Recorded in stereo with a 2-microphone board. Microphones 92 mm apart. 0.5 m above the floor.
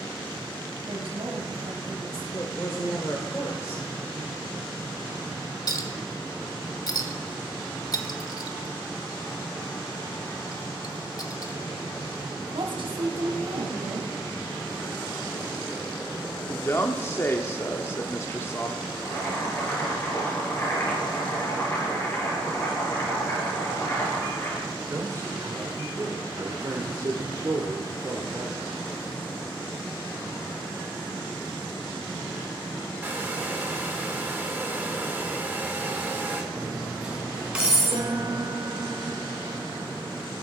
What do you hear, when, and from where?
0.9 s a woman speaking: 75° right (ahead or behind), 4 m
2.3 s a woman speaking: 30° left (ahead or behind), 1.7 m
5.7 s a clink: 45° left (ahead or behind), 1.0 m
12.5 s a woman speaking: 75° right (ahead or behind), 3 m
16.5 s a woman speaking: 25° left (ahead or behind), 0.8 m
18.9 s boiling: 30° left (ahead or behind), 6 m
24.7 s a man speaking: 35° right (ahead or behind), 2.5 m
26.4 s a man speaking: 45° right (ahead or behind), 1.7 m
33.0 s a hair dryer: 20° right (ahead or behind), 1.7 m
36.5 s cutlery clinking: 10° right (ahead or behind), 3 m
37.9 s a piano: 50° right (ahead or behind), 1.3 m